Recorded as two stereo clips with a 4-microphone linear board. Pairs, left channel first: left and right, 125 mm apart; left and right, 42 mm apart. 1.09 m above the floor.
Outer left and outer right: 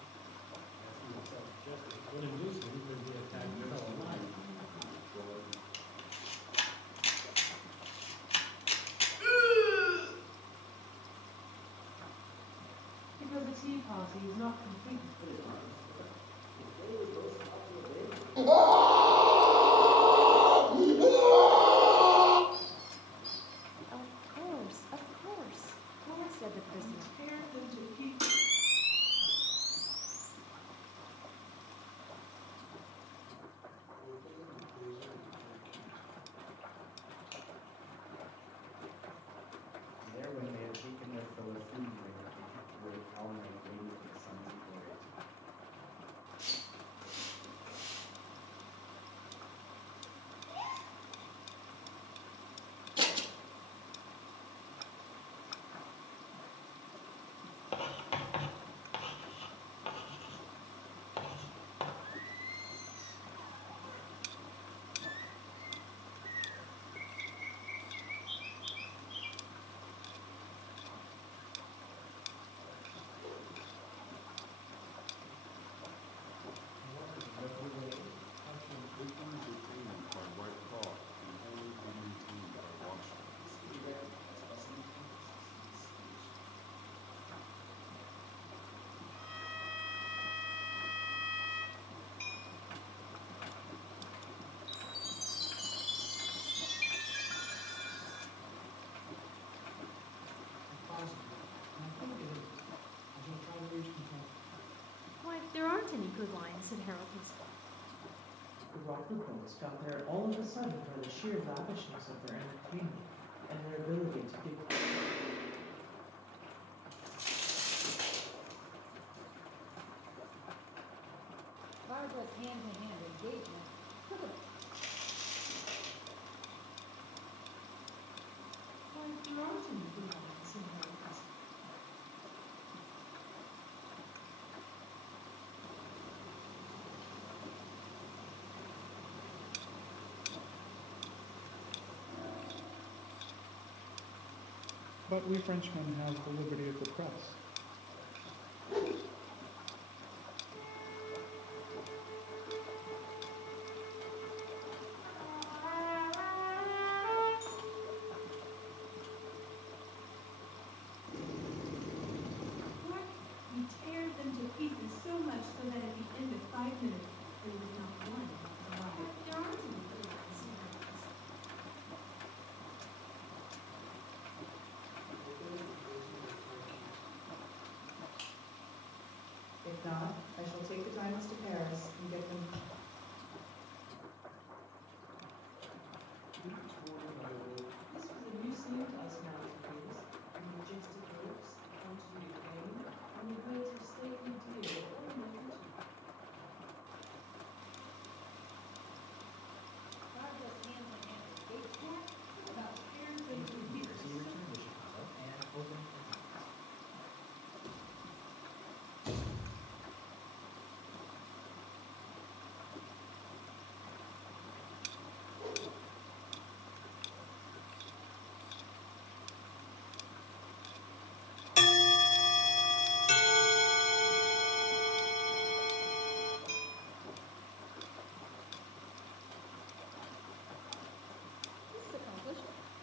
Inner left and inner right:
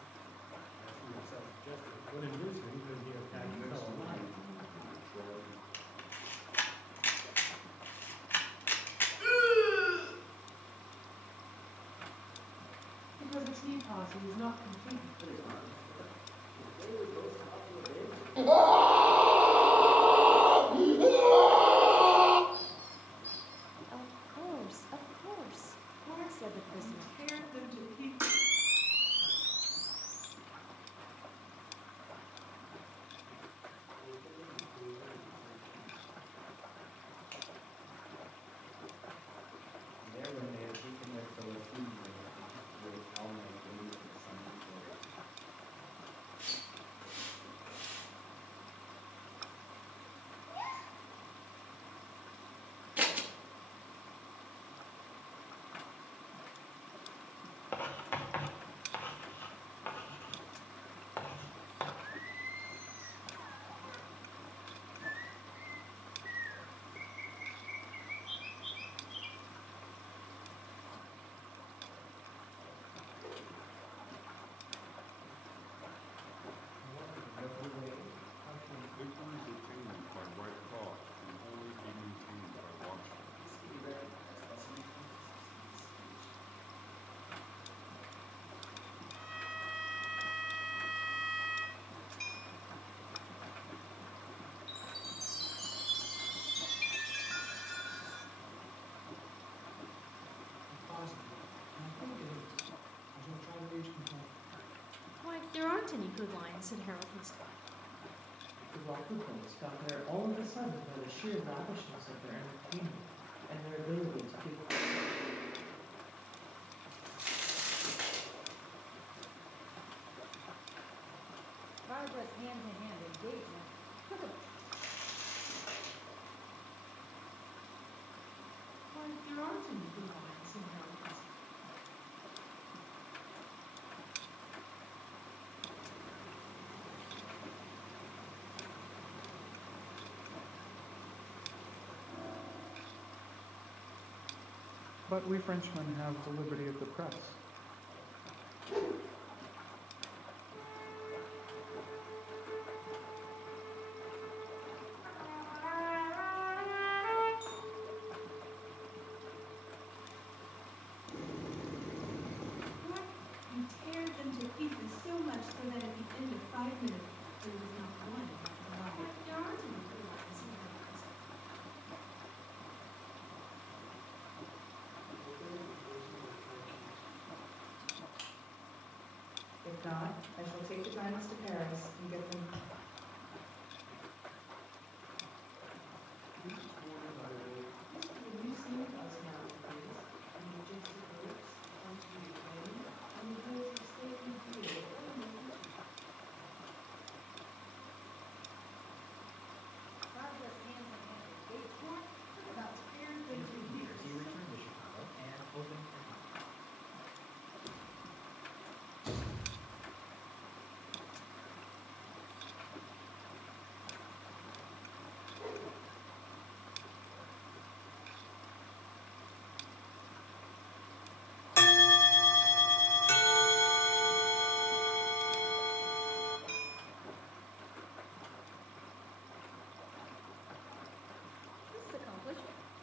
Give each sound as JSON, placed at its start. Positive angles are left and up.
{"t": 0.8, "sound": "a man speaking", "side_deg": 90, "distance_m": 1.5}
{"t": 3.3, "sound": "a man speaking", "side_deg": -15, "distance_m": 1.3}
{"t": 5.7, "sound": "a camera shutter", "side_deg": 50, "distance_m": 0.7}
{"t": 9.2, "sound": "a scream", "side_deg": 0, "distance_m": 4.0}
{"t": 13.2, "sound": "a woman speaking", "side_deg": 10, "distance_m": 0.9}
{"t": 15.2, "sound": "a man speaking", "side_deg": 50, "distance_m": 1.9}
{"t": 18.4, "sound": "a scream", "side_deg": -30, "distance_m": 1.0}
{"t": 22.5, "sound": "a squeak", "side_deg": 50, "distance_m": 2.0}
{"t": 23.9, "sound": "a woman speaking", "side_deg": -5, "distance_m": 0.6}
{"t": 26.1, "sound": "a woman speaking", "side_deg": 30, "distance_m": 2.5}
{"t": 28.2, "sound": "a camera shutter", "side_deg": -60, "distance_m": 1.1}
{"t": 34.0, "sound": "keys jangling", "side_deg": 40, "distance_m": 1.0}
{"t": 40.0, "sound": "a man speaking", "side_deg": 25, "distance_m": 1.6}
{"t": 46.4, "sound": "a splash", "side_deg": 30, "distance_m": 3.0}
{"t": 50.5, "sound": "a gasp", "side_deg": 60, "distance_m": 0.8}
{"t": 53.0, "sound": "scissors", "side_deg": -40, "distance_m": 0.9}
{"t": 57.7, "sound": "writing", "side_deg": 55, "distance_m": 0.7}
{"t": 62.0, "sound": "singing", "side_deg": -50, "distance_m": 0.8}
{"t": 67.0, "sound": "a bird", "side_deg": 5, "distance_m": 0.6}
{"t": 73.2, "sound": "a whoosh", "side_deg": 55, "distance_m": 1.5}
{"t": 76.8, "sound": "a man speaking", "side_deg": 35, "distance_m": 1.3}
{"t": 79.0, "sound": "a man speaking", "side_deg": 30, "distance_m": 0.6}
{"t": 83.4, "sound": "a man speaking", "side_deg": 70, "distance_m": 2.0}
{"t": 89.1, "sound": "a violin", "side_deg": 15, "distance_m": 1.6}
{"t": 92.2, "sound": "a bell", "side_deg": 15, "distance_m": 1.0}
{"t": 94.7, "sound": "a chime", "side_deg": 0, "distance_m": 1.3}
{"t": 100.7, "sound": "a man speaking", "side_deg": 10, "distance_m": 1.5}
{"t": 105.2, "sound": "a woman speaking", "side_deg": 15, "distance_m": 0.6}
{"t": 108.8, "sound": "a woman speaking", "side_deg": -25, "distance_m": 1.1}
{"t": 114.7, "sound": "an explosion", "side_deg": -10, "distance_m": 1.6}
{"t": 116.9, "sound": "a crack", "side_deg": -25, "distance_m": 2.5}
{"t": 121.9, "sound": "a woman speaking", "side_deg": -40, "distance_m": 0.6}
{"t": 124.4, "sound": "a crack", "side_deg": 90, "distance_m": 1.4}
{"t": 128.9, "sound": "a woman speaking", "side_deg": 55, "distance_m": 1.5}
{"t": 135.7, "sound": "boiling", "side_deg": 45, "distance_m": 3.5}
{"t": 142.1, "sound": "a piano", "side_deg": -35, "distance_m": 1.9}
{"t": 145.1, "sound": "a man speaking", "side_deg": -80, "distance_m": 0.6}
{"t": 148.7, "sound": "a whoosh", "side_deg": 0, "distance_m": 1.3}
{"t": 150.5, "sound": "a flute", "side_deg": 20, "distance_m": 3.0}
{"t": 155.0, "sound": "a trumpet", "side_deg": 40, "distance_m": 2.5}
{"t": 157.4, "sound": "a clink", "side_deg": -25, "distance_m": 1.5}
{"t": 161.1, "sound": "a drill", "side_deg": 85, "distance_m": 1.7}
{"t": 162.8, "sound": "a woman speaking", "side_deg": 10, "distance_m": 2.5}
{"t": 168.9, "sound": "a woman speaking", "side_deg": 15, "distance_m": 2.5}
{"t": 175.2, "sound": "keys jangling", "side_deg": 5, "distance_m": 2.0}
{"t": 179.6, "sound": "a woman speaking", "side_deg": 35, "distance_m": 2.5}
{"t": 182.5, "sound": "a thud", "side_deg": 25, "distance_m": 3.5}
{"t": 186.4, "sound": "a man speaking", "side_deg": 50, "distance_m": 1.2}
{"t": 187.9, "sound": "a woman speaking", "side_deg": 25, "distance_m": 3.0}
{"t": 194.6, "sound": "a camera shutter", "side_deg": 50, "distance_m": 3.0}
{"t": 200.1, "sound": "a woman speaking", "side_deg": 65, "distance_m": 1.6}
{"t": 201.8, "sound": "a woman speaking", "side_deg": 75, "distance_m": 1.4}
{"t": 203.3, "sound": "a man speaking", "side_deg": 35, "distance_m": 1.2}
{"t": 207.6, "sound": "a pop", "side_deg": -35, "distance_m": 0.6}
{"t": 209.0, "sound": "a pop", "side_deg": 0, "distance_m": 4.0}
{"t": 215.4, "sound": "a whoosh", "side_deg": -40, "distance_m": 2.0}
{"t": 221.6, "sound": "a bell", "side_deg": 75, "distance_m": 0.5}
{"t": 226.5, "sound": "a bell", "side_deg": 25, "distance_m": 2.5}
{"t": 231.7, "sound": "a woman speaking", "side_deg": -40, "distance_m": 0.6}